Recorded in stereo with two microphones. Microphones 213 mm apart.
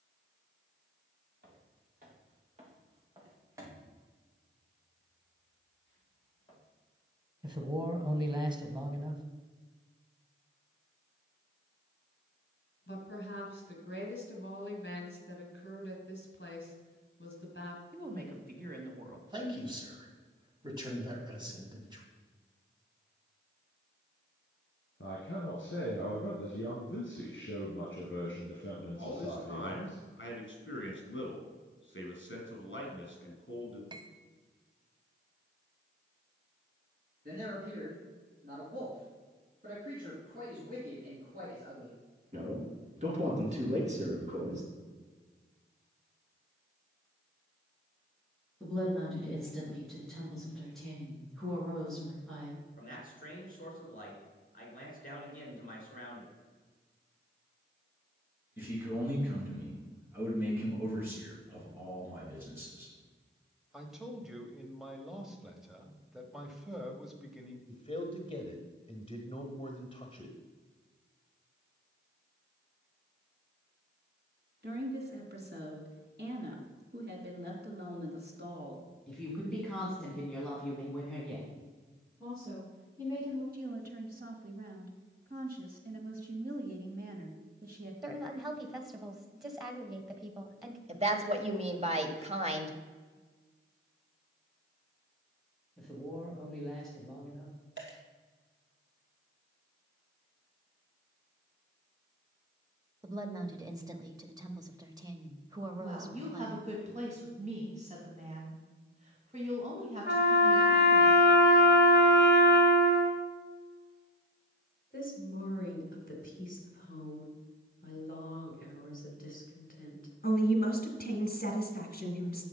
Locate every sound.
1.4 s footsteps: 50° right (ahead or behind), 4.5 m; by 6.6 s 20° left (ahead or behind), 6.5 m
7.4 s a man speaking: 20° right (ahead or behind), 1.4 m
12.9 s a woman speaking: 55° left (ahead or behind), 3 m
17.9 s a woman speaking: 45° right (ahead or behind), 2 m
19.3 s a man speaking: 20° right (ahead or behind), 2.5 m
25.0 s a man speaking: 65° left (ahead or behind), 2.5 m
29.0 s a man speaking: 60° left (ahead or behind), 3.5 m
33.9 s cutlery clinking: 20° right (ahead or behind), 1.1 m
37.2 s a man speaking: 40° right (ahead or behind), 3.5 m
42.3 s a man speaking: 30° right (ahead or behind), 4.5 m
48.6 s a woman speaking: centre (ahead or behind), 4.5 m
52.8 s a man speaking: 40° left (ahead or behind), 4 m
58.6 s a man speaking: 10° right (ahead or behind), 5 m
63.7 s a man speaking: centre (ahead or behind), 1.3 m
67.7 s a man speaking: 25° left (ahead or behind), 1.3 m
74.6 s a woman speaking: 50° right (ahead or behind), 2.5 m
79.1 s a woman speaking: 5° left (ahead or behind), 2.5 m
82.2 s a woman speaking: 15° right (ahead or behind), 4.5 m
83.5 s a woman speaking: 45° right (ahead or behind), 2 m
88.0 s a woman speaking: 20° right (ahead or behind), 1.4 m
90.9 s a woman speaking: 30° right (ahead or behind), 1.1 m
95.8 s a man speaking: centre (ahead or behind), 2.0 m
97.8 s a dropped coin: 60° right (ahead or behind), 1.8 m
103.0 s a woman speaking: 15° right (ahead or behind), 1.0 m
105.8 s a woman speaking: 35° right (ahead or behind), 2 m
110.0 s a trumpet: 50° left (ahead or behind), 2.5 m
114.9 s a woman speaking: 40° left (ahead or behind), 3 m
120.2 s a woman speaking: 40° left (ahead or behind), 1.5 m